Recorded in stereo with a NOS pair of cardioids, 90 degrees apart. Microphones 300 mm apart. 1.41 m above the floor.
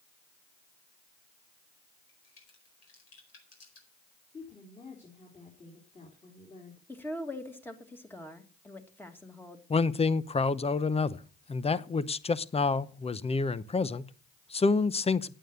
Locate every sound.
2.1 s a crack: 55° left, 4.5 m
4.3 s a woman speaking: 20° left, 3.5 m
6.9 s a woman speaking: 5° left, 2 m
9.7 s a man speaking: 20° left, 0.7 m